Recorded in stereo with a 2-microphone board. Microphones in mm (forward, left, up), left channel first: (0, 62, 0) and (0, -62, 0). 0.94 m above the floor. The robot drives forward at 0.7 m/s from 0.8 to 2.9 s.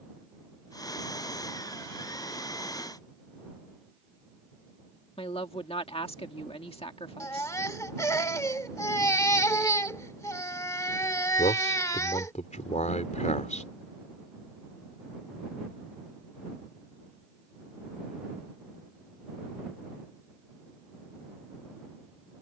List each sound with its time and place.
5.2 s a woman speaking: 50° left (ahead or behind)
7.2 s a baby crying: 25° left (ahead or behind)
11.4 s a man speaking: 70° left (ahead or behind)